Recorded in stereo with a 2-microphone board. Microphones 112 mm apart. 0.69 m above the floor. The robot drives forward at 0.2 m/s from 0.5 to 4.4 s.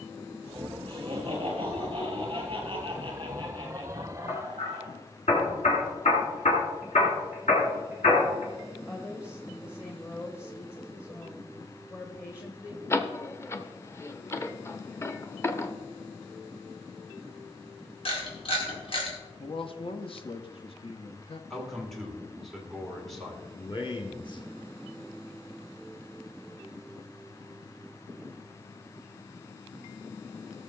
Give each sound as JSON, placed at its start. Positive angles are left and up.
{"t": 0.9, "sound": "laughter", "side_deg": -55, "distance_m": 4.5}
{"t": 4.3, "sound": "hammering", "side_deg": 80, "distance_m": 3.5}
{"t": 8.9, "sound": "a woman speaking", "side_deg": 25, "distance_m": 1.2}
{"t": 12.9, "sound": "a door slam", "side_deg": 25, "distance_m": 0.7}
{"t": 18.1, "sound": "a camera shutter", "side_deg": 55, "distance_m": 3.0}
{"t": 19.4, "sound": "a man speaking", "side_deg": 55, "distance_m": 0.9}
{"t": 21.5, "sound": "a man speaking", "side_deg": 0, "distance_m": 2.5}
{"t": 23.6, "sound": "a man speaking", "side_deg": 45, "distance_m": 1.6}